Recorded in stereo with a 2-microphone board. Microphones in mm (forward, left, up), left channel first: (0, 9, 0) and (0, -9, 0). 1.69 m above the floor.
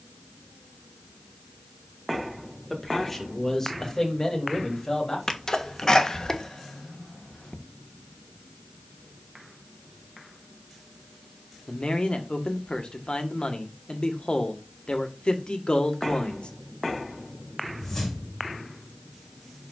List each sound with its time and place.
2.7 s a man speaking: 5° left (ahead or behind), 1.7 m; by 5.2 s 25° left (ahead or behind), 3 m
5.3 s a sneeze: 45° left (ahead or behind), 1.4 m
11.7 s a man speaking: 75° left (ahead or behind), 1.5 m
17.8 s a whoosh: 15° left (ahead or behind), 6 m